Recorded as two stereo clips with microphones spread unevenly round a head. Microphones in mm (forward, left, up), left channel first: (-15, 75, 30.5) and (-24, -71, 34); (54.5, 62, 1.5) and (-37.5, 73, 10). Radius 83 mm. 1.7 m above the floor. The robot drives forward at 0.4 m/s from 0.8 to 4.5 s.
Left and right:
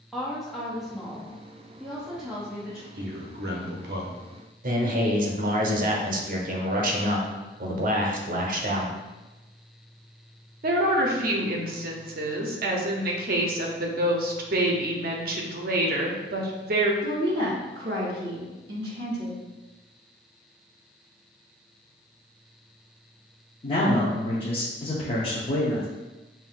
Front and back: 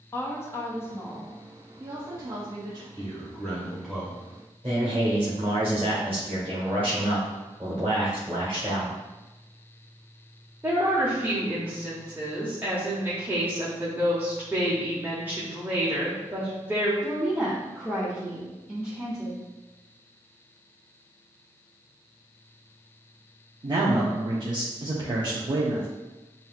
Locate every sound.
0.1 s a woman speaking: 5° right, 0.6 m; by 2.9 s straight behind, 0.8 m
3.0 s a man speaking: 75° right, 1.0 m; by 4.2 s 105° right, 1.0 m
4.6 s a man speaking: 125° right, 1.0 m
10.6 s a woman speaking: 115° right, 0.7 m
17.0 s a woman speaking: 105° right, 1.3 m
23.6 s a man speaking: 140° left, 0.7 m